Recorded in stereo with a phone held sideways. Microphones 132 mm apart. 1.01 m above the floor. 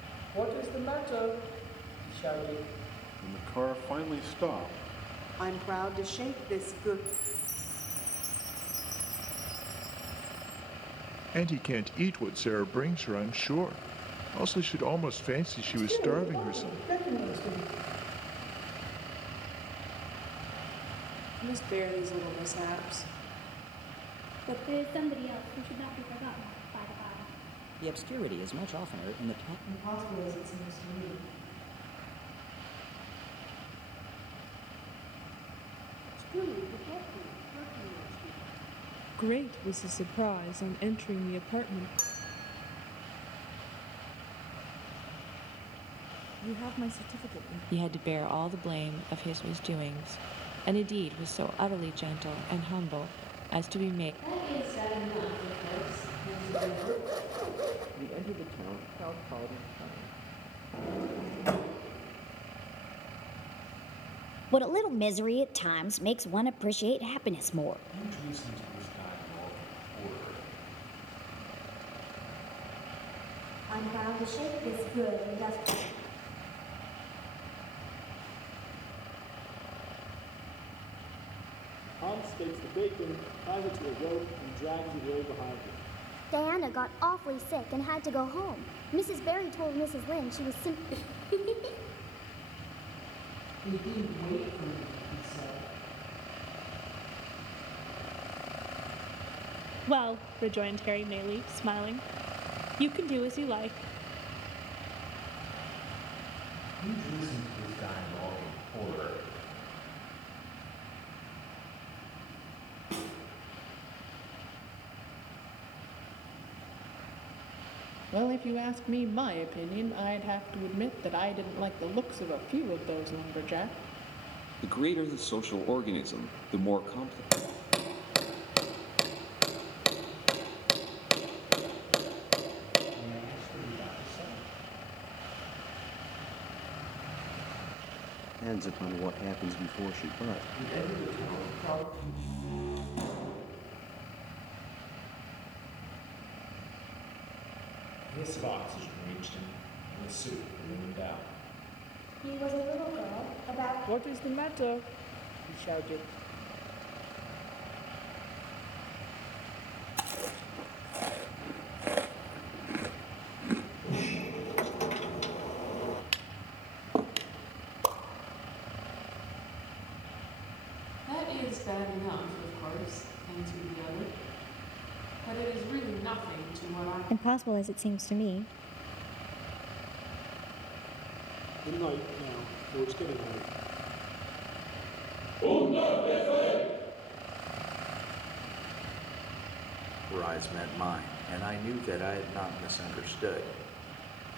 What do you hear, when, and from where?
0.3 s a woman speaking: 35° left (ahead or behind), 6 m
3.2 s a man speaking: 5° right (ahead or behind), 2 m
5.4 s a woman speaking: 5° right (ahead or behind), 3 m
7.1 s a chime: 25° left (ahead or behind), 1.4 m
11.3 s a man speaking: 10° left (ahead or behind), 0.6 m
15.7 s a man speaking: 80° left, 6 m
21.4 s a woman speaking: 75° right (ahead or behind), 2.5 m
24.7 s a woman speaking: 75° right (ahead or behind), 2.5 m
27.8 s a man speaking: 45° right (ahead or behind), 1.1 m
29.7 s a woman speaking: 65° left (ahead or behind), 7.5 m
36.1 s a man speaking: 25° right (ahead or behind), 3 m
39.2 s a woman speaking: 65° left (ahead or behind), 0.7 m
42.0 s a bell: 40° right (ahead or behind), 5 m
46.4 s a woman speaking: 20° left (ahead or behind), 1.2 m
47.7 s a woman speaking: 55° right (ahead or behind), 0.6 m
54.2 s a woman speaking: 85° left, 10 m
56.5 s scissors: 30° right (ahead or behind), 4 m
58.0 s a man speaking: 40° right (ahead or behind), 1.5 m
60.7 s a sliding door: 20° left (ahead or behind), 4 m
64.5 s a woman speaking: 55° left (ahead or behind), 0.5 m
67.9 s a man speaking: 55° left (ahead or behind), 6.5 m
73.7 s a woman speaking: 40° right (ahead or behind), 9 m
75.7 s a gunshot: 65° left (ahead or behind), 0.6 m
82.0 s a man speaking: 45° left (ahead or behind), 2 m
86.3 s a woman speaking: 25° left (ahead or behind), 1.0 m
90.9 s a giggle: 55° left (ahead or behind), 2 m
93.6 s a woman speaking: 55° left (ahead or behind), 8.5 m
99.9 s a woman speaking: 60° right (ahead or behind), 0.8 m
106.8 s a man speaking: 30° left (ahead or behind), 5.5 m
112.9 s a snare drum: 60° right (ahead or behind), 5 m
118.1 s a woman speaking: 70° right (ahead or behind), 1.8 m
124.6 s a man speaking: 50° left (ahead or behind), 1.4 m
127.3 s hammering: 5° left (ahead or behind), 3 m
132.9 s a man speaking: 30° right (ahead or behind), 6 m
138.4 s a man speaking: 25° left (ahead or behind), 0.9 m
140.5 s a man speaking: 75° left (ahead or behind), 9 m
141.9 s a door slam: 50° left (ahead or behind), 4.5 m
148.0 s a man speaking: 65° left (ahead or behind), 6 m
152.2 s a woman speaking: 30° left (ahead or behind), 5.5 m
153.9 s a woman speaking: 75° left (ahead or behind), 1.1 m
160.0 s chewing: 15° right (ahead or behind), 0.9 m
163.8 s a sliding door: 60° left (ahead or behind), 1.0 m
166.1 s tapping: 50° right (ahead or behind), 1.0 m
167.8 s a whoosh: 60° right (ahead or behind), 1.9 m
171.1 s a woman speaking: 35° left (ahead or behind), 8 m
177.1 s a woman speaking: 65° left (ahead or behind), 0.5 m
181.7 s a man speaking: 55° left (ahead or behind), 3.5 m
185.4 s a shout: 50° left (ahead or behind), 0.7 m
190.1 s a man speaking: 15° right (ahead or behind), 3 m